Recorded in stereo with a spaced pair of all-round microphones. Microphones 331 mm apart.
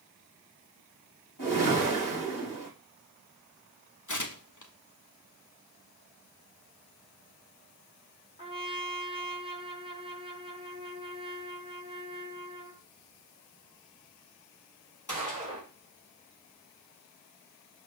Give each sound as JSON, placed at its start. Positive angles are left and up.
{"t": 1.4, "sound": "a whoosh", "side_deg": 70, "distance_m": 4.0}
{"t": 4.1, "sound": "tearing paper", "side_deg": 60, "distance_m": 0.9}
{"t": 8.4, "sound": "a trumpet", "side_deg": -15, "distance_m": 1.2}
{"t": 15.1, "sound": "a gunshot", "side_deg": 60, "distance_m": 3.5}